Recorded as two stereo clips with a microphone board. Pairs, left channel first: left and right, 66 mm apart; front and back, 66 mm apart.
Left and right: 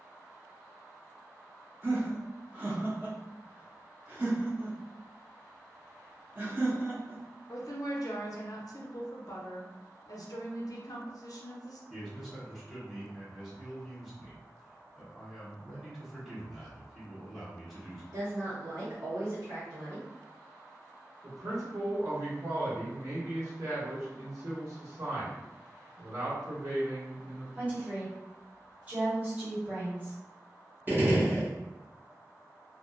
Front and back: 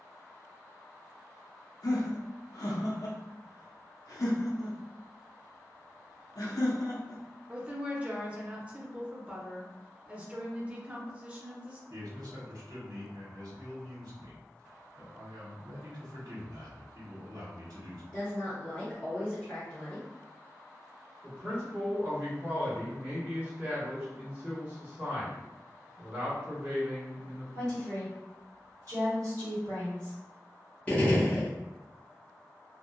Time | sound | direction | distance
1.8 | laughter | 30° right | 0.6 m
7.5 | a woman speaking | 110° left | 0.6 m
11.9 | a man speaking | 175° right | 1.1 m
18.1 | a woman speaking | 90° right | 1.1 m
21.2 | a man speaking | 115° right | 1.5 m
27.6 | a woman speaking | 150° right | 1.6 m
30.9 | a gunshot | 60° right | 0.8 m